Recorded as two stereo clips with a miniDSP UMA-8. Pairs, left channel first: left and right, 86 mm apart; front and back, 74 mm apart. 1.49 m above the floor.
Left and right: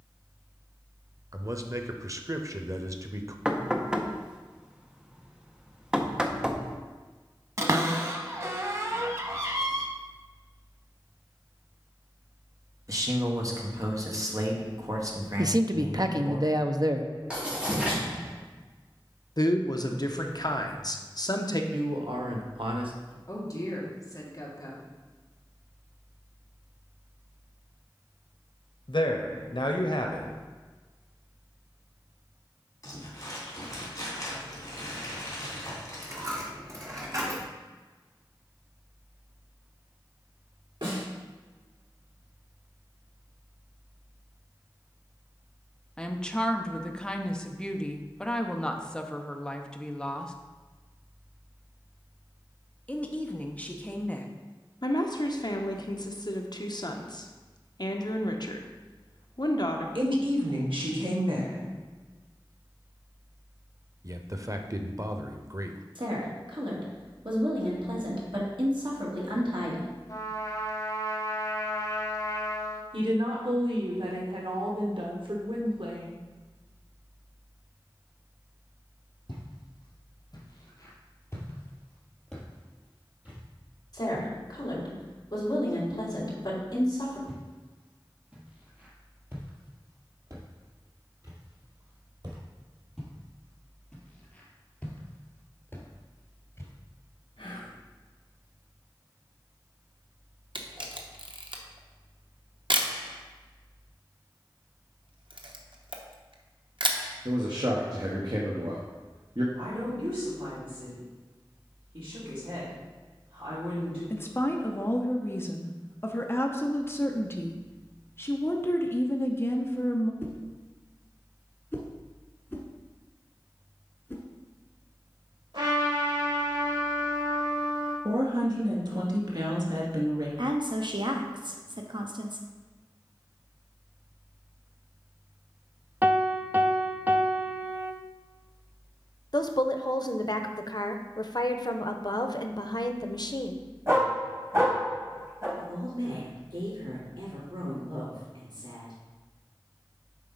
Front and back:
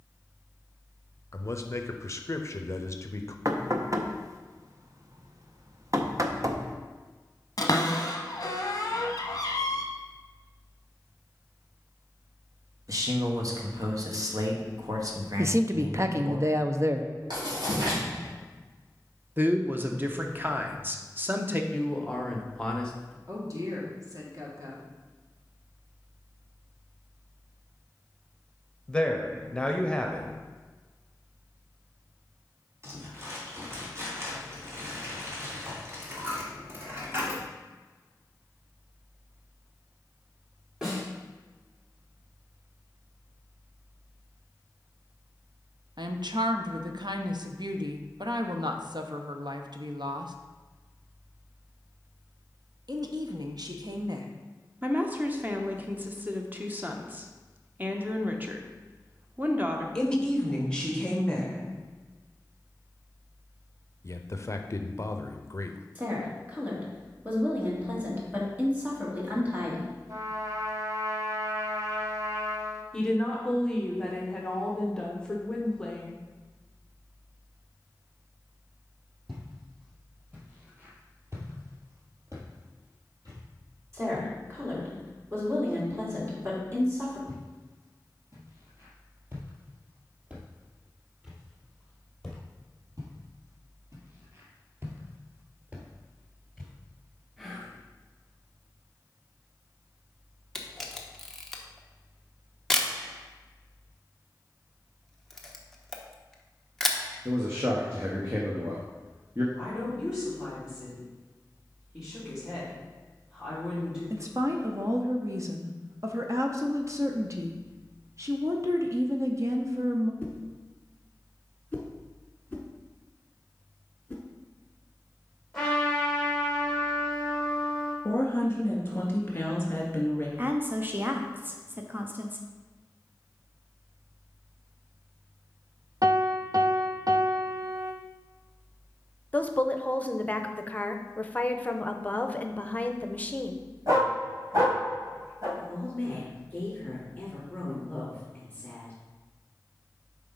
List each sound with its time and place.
1.3 s a man speaking: 45° right, 0.7 m
3.5 s knocking: 170° right, 0.6 m
7.6 s a cupboard door: 40° right, 0.9 m
12.9 s a man speaking: 140° right, 1.1 m
15.4 s a man speaking: 130° right, 0.5 m
17.3 s writing: 170° right, 2.5 m
19.4 s a man speaking: 120° left, 0.7 m
21.7 s a man speaking: 80° right, 1.1 m
23.3 s a woman speaking: 140° left, 1.6 m
28.9 s a man speaking: 75° left, 0.7 m
32.8 s crumpling: 135° left, 2.5 m
36.0 s a dropped coin: 130° right, 1.6 m
40.8 s a snare drum: 100° right, 3.5 m
46.0 s a woman speaking: 170° left, 0.7 m
52.9 s a woman speaking: 165° left, 0.7 m
54.8 s a woman speaking: 120° left, 0.8 m
60.0 s a woman speaking: 75° right, 1.5 m
64.0 s a man speaking: 45° right, 0.6 m
66.0 s a woman speaking: 115° right, 2.0 m
70.1 s a trumpet: 140° left, 0.9 m
72.9 s a woman speaking: 80° right, 1.0 m
79.3 s footsteps: 100° left, 3 m; by 83.4 s 160° right, 3 m
83.9 s a woman speaking: 130° left, 3 m
87.3 s footsteps: 175° right, 2.5 m; by 92.4 s 80° right, 2.5 m
93.0 s footsteps: 175° left, 2.5 m; by 96.7 s 90° left, 1.6 m
97.4 s whispering: 95° left, 1.8 m
100.5 s a camera shutter: 85° right, 0.9 m
107.2 s a man speaking: 125° right, 1.0 m
109.5 s a woman speaking: 100° right, 2.5 m
114.1 s a woman speaking: 145° left, 0.6 m
120.2 s a whoosh: 55° left, 1.2 m
125.5 s a trumpet: 85° right, 3 m
128.1 s a woman speaking: 55° right, 1.8 m
130.4 s a woman speaking: 115° right, 0.7 m
136.0 s a piano: 155° right, 0.6 m
139.3 s a woman speaking: 65° left, 0.6 m
143.9 s a dog barking: 145° right, 2.5 m
145.6 s a woman speaking: 70° right, 3 m